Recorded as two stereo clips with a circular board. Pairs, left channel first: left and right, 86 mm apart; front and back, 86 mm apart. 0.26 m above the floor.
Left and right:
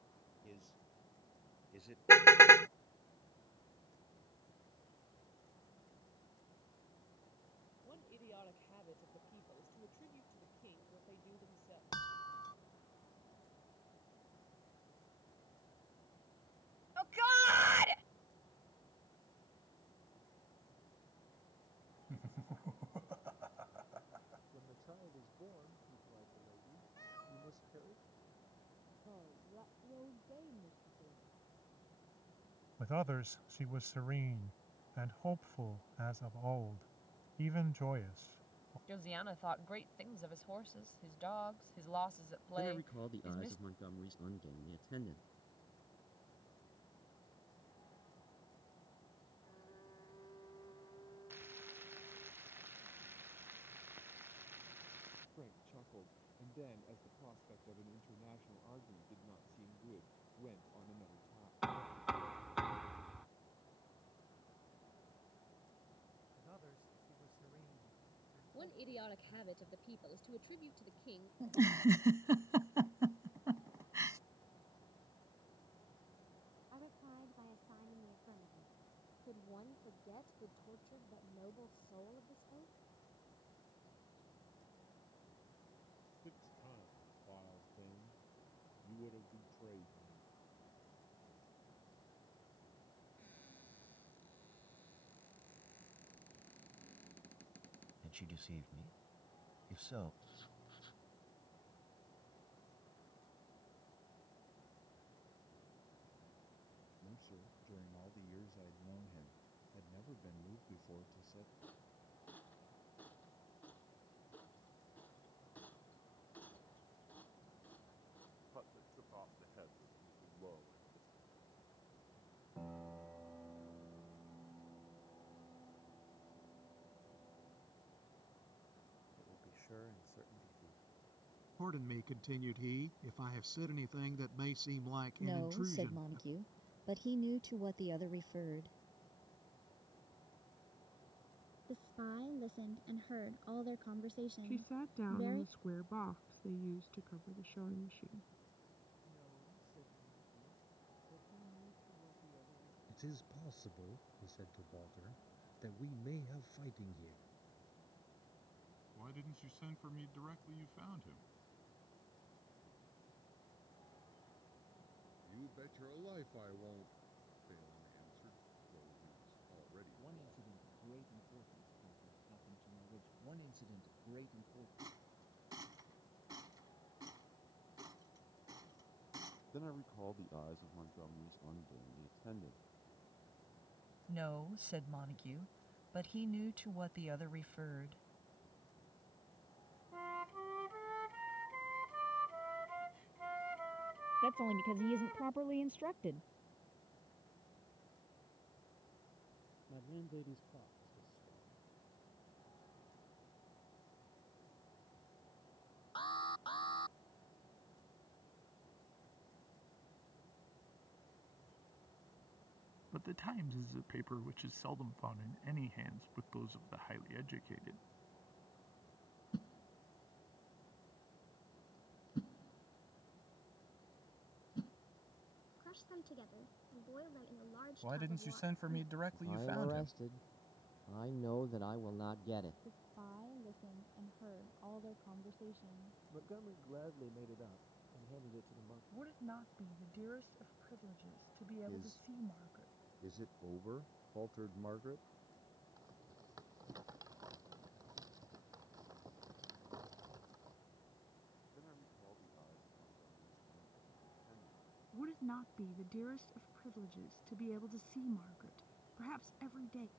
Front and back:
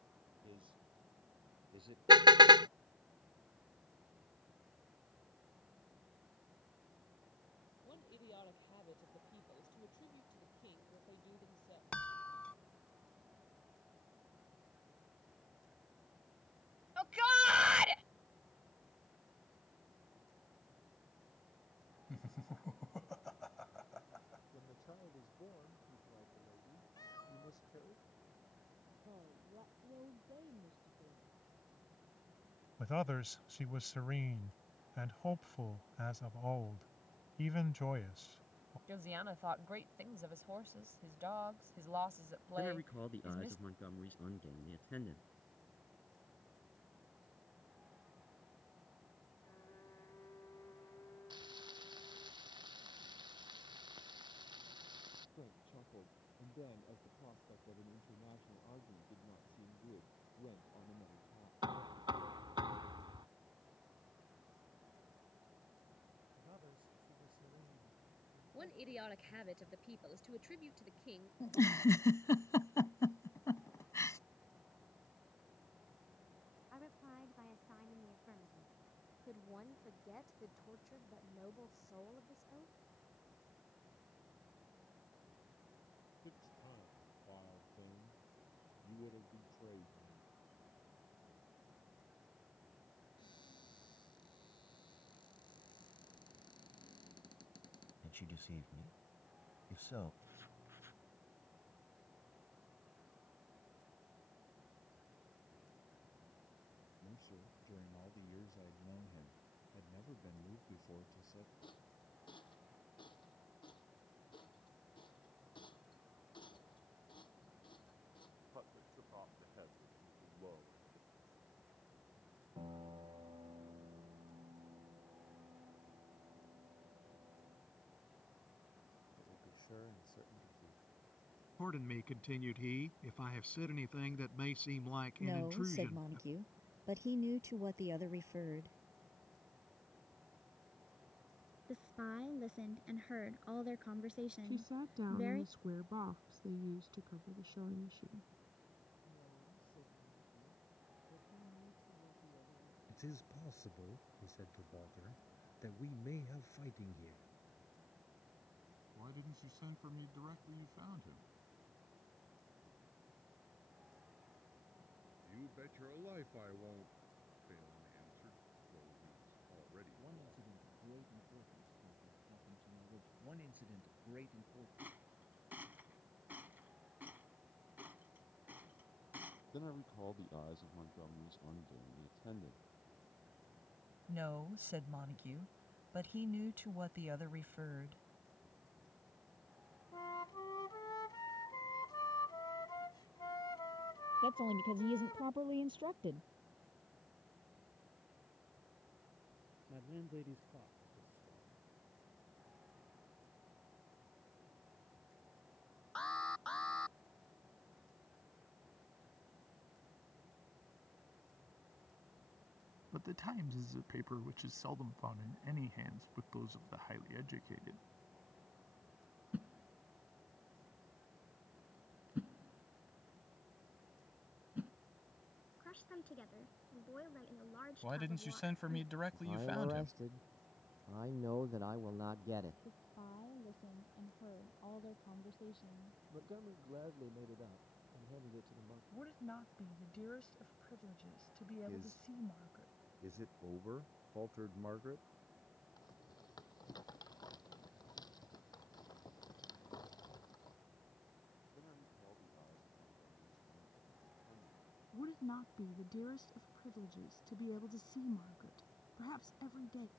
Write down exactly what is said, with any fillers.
Is is it One idiotic habit of the people is to attribute to the king what they do themselves. Oh God! When the child is born, replied the lady, you must carry it. Oh, what will they, Mister King? With others she was serene and hopeful as of old, even joyous. Josiana thought great things of his horses, his dogs, his losses at play. Then I recalled the eyes of Montgomery's ungainly attendant. Frank chuckled, and then, as the prospect of an international argument did not seem good, went on another path. With others she was serene. One idiotic habit of the people is to attribute to the king. I replied by a sign in the affirmative. Could one forget the tortured but noble soul of this oath? Six times, vile thing, you would have betrayed me. Had she deceived me? If so, Mercer, during all the years I had known him, had never been moved before to such. Cutler took off the head with a low and kissed it. It will be sure and certain defeat. Pardon me, continued he, if I have said anything that may seem like an no, intrusion. No, said Montague, but he knew to what the other referred. The spy listened and heard all their conversation. She sat down Very... in the square box they used to cover the sewing machine. It is possible, he said to Walter, that we may have fighting here. Why didn't you send for me directly you found him? You bet your life I won't, Phelan answered, though he was already One incident of great importance happened to my lips. One incident of great importance. Then I recalled the eyes of Montgomery's ungainly attendant. No, said Montague, but he knew to what the other referred. That's only because he isn't properly instructed. My landlady's fox was But the Times is a paper which is seldom found in any hands but those of the highly educated. Crush them together and boil them in a large Why didn't you water. Send for me directly? You I found am arrested. Him. I know that I will not get it. The spy listened and heard all their conversation. Montgomery gladly made it up and handed it to the monk. Would it not be the dearest of privileges to be able is, to see Margaret? Is it over? Faltered Margaret. Then I recalled the eyes of Montgomery's Would it not be the dearest of privileges to be able to see Margaret, perhaps every day?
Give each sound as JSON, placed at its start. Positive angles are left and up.
{"t": 0.4, "sound": "a man speaking", "azimuth_deg": 180}
{"t": 2.1, "sound": "a car horn", "azimuth_deg": 150}
{"t": 7.8, "sound": "a woman speaking", "azimuth_deg": 30}
{"t": 11.9, "sound": "a chime", "azimuth_deg": 70}
{"t": 17.0, "sound": "a shout", "azimuth_deg": -115}
{"t": 22.1, "sound": "laughter", "azimuth_deg": -80}
{"t": 24.5, "sound": "a man speaking", "azimuth_deg": -45}
{"t": 27.0, "sound": "a cat meowing", "azimuth_deg": 45}
{"t": 29.1, "sound": "a woman speaking", "azimuth_deg": -150}
{"t": 32.8, "sound": "a man speaking", "azimuth_deg": -90}
{"t": 38.9, "sound": "a woman speaking", "azimuth_deg": 150}
{"t": 42.6, "sound": "a man speaking", "azimuth_deg": 70}
{"t": 49.4, "sound": "a violin", "azimuth_deg": 55}
{"t": 51.3, "sound": "frying", "azimuth_deg": -155}
{"t": 55.4, "sound": "a woman speaking", "azimuth_deg": 10}
{"t": 61.6, "sound": "knocking", "azimuth_deg": -175}
{"t": 66.4, "sound": "a man speaking", "azimuth_deg": -165}
{"t": 68.5, "sound": "a woman speaking", "azimuth_deg": 95}
{"t": 71.4, "sound": "a giggle", "azimuth_deg": -45}
{"t": 76.7, "sound": "a woman speaking", "azimuth_deg": -100}
{"t": 79.3, "sound": "a woman speaking", "azimuth_deg": 90}
{"t": 86.2, "sound": "a man speaking", "azimuth_deg": 40}
{"t": 93.2, "sound": "a cupboard door", "azimuth_deg": 20}
{"t": 98.0, "sound": "a man speaking", "azimuth_deg": -30}
{"t": 100.2, "sound": "writing", "azimuth_deg": 120}
{"t": 107.0, "sound": "a man speaking", "azimuth_deg": 45}
{"t": 111.6, "sound": "a rattle", "azimuth_deg": 20}
{"t": 118.5, "sound": "a man speaking", "azimuth_deg": -140}
{"t": 122.6, "sound": "a piano", "azimuth_deg": -175}
{"t": 129.2, "sound": "a man speaking", "azimuth_deg": 30}
{"t": 131.6, "sound": "a man speaking", "azimuth_deg": -75}
{"t": 135.2, "sound": "a woman speaking", "azimuth_deg": -125}
{"t": 141.7, "sound": "a woman speaking", "azimuth_deg": -100}
{"t": 144.4, "sound": "a woman speaking", "azimuth_deg": 160}
{"t": 149.1, "sound": "a woman speaking", "azimuth_deg": -10}
{"t": 152.9, "sound": "a man speaking", "azimuth_deg": 50}
{"t": 158.9, "sound": "a man speaking", "azimuth_deg": -165}
{"t": 165.2, "sound": "a man speaking", "azimuth_deg": -120}
{"t": 170.0, "sound": "a man speaking", "azimuth_deg": 170}
{"t": 173.2, "sound": "a man speaking", "azimuth_deg": -110}
{"t": 174.8, "sound": "a rattle", "azimuth_deg": -115}
{"t": 179.5, "sound": "a man speaking", "azimuth_deg": 35}
{"t": 184.1, "sound": "a woman speaking", "azimuth_deg": -140}
{"t": 189.9, "sound": "a flute", "azimuth_deg": -15}
{"t": 194.2, "sound": "a woman speaking", "azimuth_deg": -165}
{"t": 199.7, "sound": "a man speaking", "azimuth_deg": 110}
{"t": 205.9, "sound": "an alarm", "azimuth_deg": 80}
{"t": 212.9, "sound": "a man speaking", "azimuth_deg": -145}
{"t": 219.3, "sound": "a whoosh", "azimuth_deg": 110}
{"t": 225.6, "sound": "a woman speaking", "azimuth_deg": 70}
{"t": 227.8, "sound": "a man speaking", "azimuth_deg": -95}
{"t": 229.1, "sound": "a man speaking", "azimuth_deg": 125}
{"t": 232.7, "sound": "a woman speaking", "azimuth_deg": -20}
{"t": 236.1, "sound": "a man speaking", "azimuth_deg": -150}
{"t": 238.9, "sound": "a woman speaking", "azimuth_deg": -65}
{"t": 241.7, "sound": "a man speaking", "azimuth_deg": -125}
{"t": 245.8, "sound": "a rattle", "azimuth_deg": -40}
{"t": 251.6, "sound": "a man speaking", "azimuth_deg": 35}
{"t": 254.9, "sound": "a woman speaking", "azimuth_deg": 15}